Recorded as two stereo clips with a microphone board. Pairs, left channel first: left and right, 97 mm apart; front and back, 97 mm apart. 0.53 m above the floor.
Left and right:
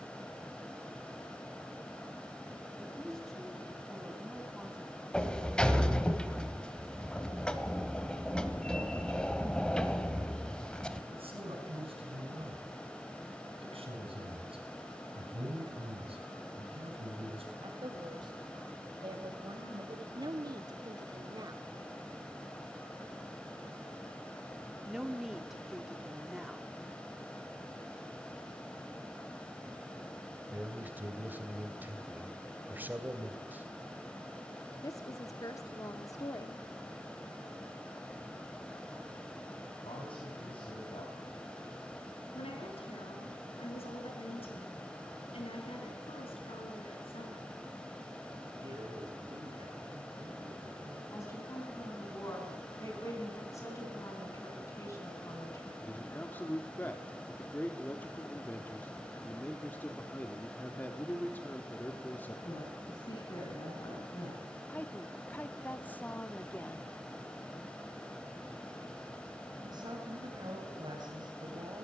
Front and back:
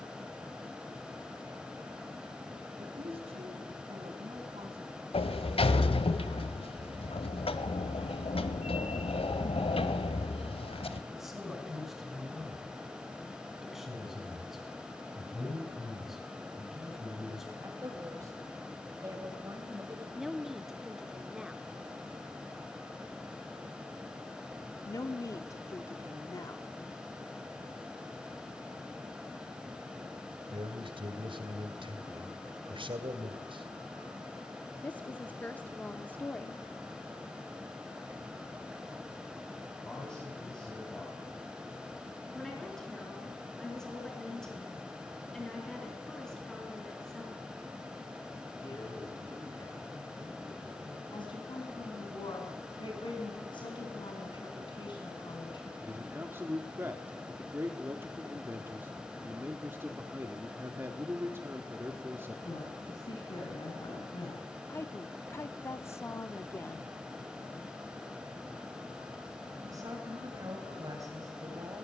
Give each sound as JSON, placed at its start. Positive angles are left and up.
{"t": 2.8, "sound": "a woman speaking", "azimuth_deg": 175, "distance_m": 4.5}
{"t": 5.1, "sound": "a sliding door", "azimuth_deg": 10, "distance_m": 1.3}
{"t": 11.1, "sound": "a man speaking", "azimuth_deg": -90, "distance_m": 5.5}
{"t": 17.6, "sound": "a woman speaking", "azimuth_deg": -125, "distance_m": 2.5}
{"t": 20.1, "sound": "a woman speaking", "azimuth_deg": -95, "distance_m": 0.9}
{"t": 24.9, "sound": "a woman speaking", "azimuth_deg": -5, "distance_m": 1.5}
{"t": 30.5, "sound": "a man speaking", "azimuth_deg": -160, "distance_m": 2.0}
{"t": 34.8, "sound": "a woman speaking", "azimuth_deg": 65, "distance_m": 0.8}
{"t": 39.9, "sound": "a man speaking", "azimuth_deg": 80, "distance_m": 4.5}
{"t": 42.3, "sound": "a woman speaking", "azimuth_deg": 85, "distance_m": 5.5}
{"t": 48.6, "sound": "a man speaking", "azimuth_deg": -45, "distance_m": 9.5}
{"t": 51.1, "sound": "a woman speaking", "azimuth_deg": 35, "distance_m": 6.5}
{"t": 55.8, "sound": "a man speaking", "azimuth_deg": 140, "distance_m": 1.4}
{"t": 62.5, "sound": "a woman speaking", "azimuth_deg": 40, "distance_m": 5.0}
{"t": 64.7, "sound": "a woman speaking", "azimuth_deg": 35, "distance_m": 0.8}
{"t": 69.6, "sound": "a woman speaking", "azimuth_deg": -130, "distance_m": 3.0}